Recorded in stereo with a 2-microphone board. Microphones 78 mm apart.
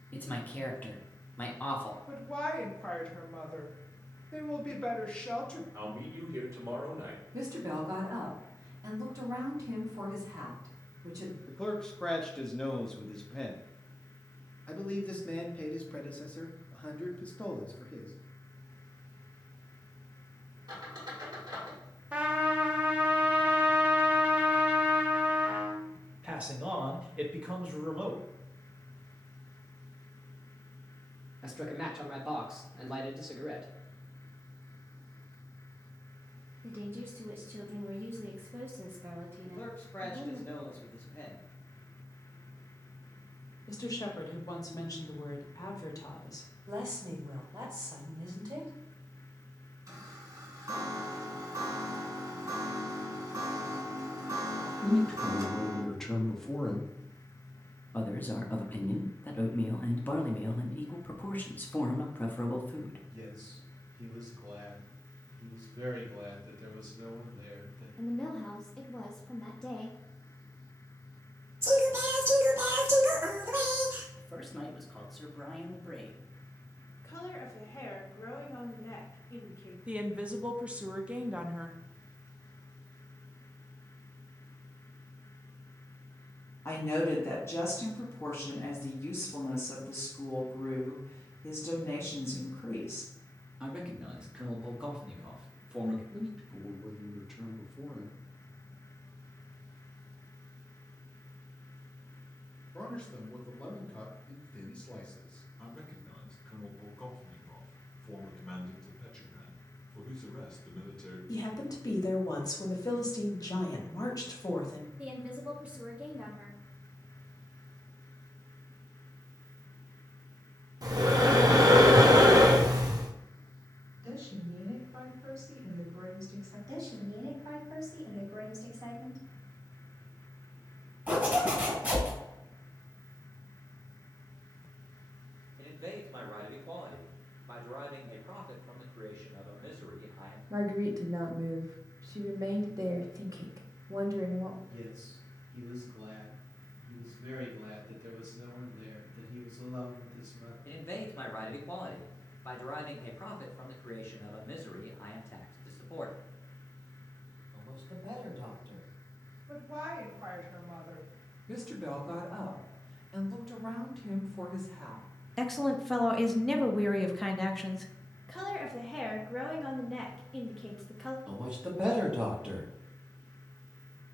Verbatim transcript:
It's my character. My awful. But why? Inquired her mother. They will be better sheltered. I'll meet you here tomorrow night. Mister Bell got up and looked around him for his hat, which had... The clerk scratched his nose with his pen. I believe this man paid his predecessor a hundred pistoles for his. Passing on, it becomes remote. I struck a match on my box and lighted a cigarette. The dangers to which children were usually exposed in Scarlatina. The clerk scratched his nose with his pen. Mister Shepherd had once mentioned the word advertise. Bless me, Will. That's sudden, isn't it? Oatmeal will return before him. Others are of opinion that oatmeal and barley meal in equal proportions form a preferable food. Yes, he was glad. He was very glad that there was no one there. That... In the mill house, it was from that day. Jingle bells, jingle bells, jingle all the way. The first knight was called Sir Brian the Brave. Color of the hair growing on the neck indicates the invisible pursuer gained on her. I noted that just in proportion as the usefulness of the school grew, his donations increased. I recognized Colonel Bolkovnikov, former... Many people would wait in return before him. Garnish them with a lemon cut in thin slices. I recognized Colonel Bolkovnikov, former commandant of Petrograd, for whose arrest the military... He happened to be there once when the Philistine giant marched forth and... The invisible pursuer gained on her. Does she mean it? Cried Percy in the greatest excitement. Does she mean it? Cried Percy in the greatest excitement. It invades my right of equality by deriving a profit from the creation of a misery I am. Marguerite did not move. She remained there thinking, wondering what. Yes, he was glad. He was very glad that there was no one there, that he was alone with his mother. It invades my right of equality by deriving a profit from the creation of a misery I am taxed to support. Almost a better doctor. But why? Inquired her mother. Mister Bell got up and looked around him for his hat. Excellent fellow is never weary of kind actions. Color of the hair growing on the neck indicates the color. Almost the better doctor.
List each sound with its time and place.
0.1 s a man speaking: 25° left (ahead or behind), 0.8 m
2.1 s a woman speaking: 15° left (ahead or behind), 0.9 m
5.7 s a man speaking: 40° right (ahead or behind), 1.7 m
7.3 s a woman speaking: 45° right (ahead or behind), 1.5 m
11.5 s a man speaking: 10° left (ahead or behind), 0.5 m
14.7 s a man speaking: 20° left (ahead or behind), 0.7 m
20.7 s a squeak: 60° right (ahead or behind), 1.5 m
22.1 s a trumpet: 20° right (ahead or behind), 0.7 m
26.2 s a man speaking: 15° right (ahead or behind), 0.8 m
31.4 s a man speaking: 10° right (ahead or behind), 1.1 m
36.6 s a woman speaking: 30° right (ahead or behind), 0.6 m
39.5 s a man speaking: 30° left (ahead or behind), 0.8 m
43.7 s a woman speaking: 50° left (ahead or behind), 0.8 m
46.7 s a woman speaking: 50° right (ahead or behind), 1.8 m
49.9 s a chime: 50° right (ahead or behind), 1.9 m
54.8 s a man speaking: 5° left (ahead or behind), 0.8 m
57.9 s a man speaking: 25° left (ahead or behind), 0.7 m
63.1 s a man speaking: 55° right (ahead or behind), 1.8 m
68.0 s a woman speaking: 10° left (ahead or behind), 0.6 m
71.6 s singing: 35° right (ahead or behind), 1.1 m
74.2 s a man speaking: centre (ahead or behind), 1.1 m
77.0 s a woman speaking: 40° left (ahead or behind), 0.8 m
79.9 s a woman speaking: 15° right (ahead or behind), 0.5 m
86.7 s a woman speaking: 35° left (ahead or behind), 1.4 m
93.6 s a man speaking: 10° right (ahead or behind), 1.1 m
96.1 s a man speaking: centre (ahead or behind), 1.0 m
102.7 s a man speaking: 15° left (ahead or behind), 1.2 m
105.6 s a man speaking: 10° left (ahead or behind), 1.5 m
111.3 s a woman speaking: 50° left (ahead or behind), 0.9 m
115.0 s a woman speaking: 15° right (ahead or behind), 1.0 m
120.8 s breathing: 50° right (ahead or behind), 0.6 m
124.0 s a woman speaking: 45° right (ahead or behind), 2 m
126.7 s a woman speaking: 50° right (ahead or behind), 2.0 m
131.1 s a zipper: 20° right (ahead or behind), 1.5 m
135.6 s a man speaking: 45° right (ahead or behind), 1.4 m
140.5 s a woman speaking: 45° right (ahead or behind), 0.8 m
144.7 s a man speaking: 45° right (ahead or behind), 1.3 m
150.7 s a man speaking: 35° left (ahead or behind), 0.9 m
157.5 s a man speaking: 65° right (ahead or behind), 1.6 m
159.5 s a woman speaking: 35° right (ahead or behind), 1.9 m
161.5 s a woman speaking: 5° left (ahead or behind), 1.4 m
165.4 s a woman speaking: 5° left (ahead or behind), 0.6 m
168.3 s a woman speaking: centre (ahead or behind), 0.6 m
171.3 s a man speaking: 10° right (ahead or behind), 1.0 m